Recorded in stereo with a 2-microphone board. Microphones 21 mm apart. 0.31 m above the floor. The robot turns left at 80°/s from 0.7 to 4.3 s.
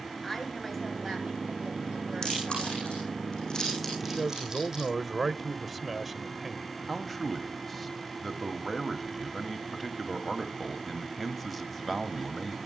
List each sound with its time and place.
0.2 s a woman speaking: 5° left, 5 m; by 3.1 s 175° left, 5 m
2.2 s chewing: 35° left (ahead or behind), 9 m; by 4.9 s 25° right (ahead or behind), 9 m
4.0 s a man speaking: 10° right (ahead or behind), 1.1 m; by 6.7 s centre (ahead or behind), 1.1 m
6.9 s a man speaking: 10° left (ahead or behind), 1.3 m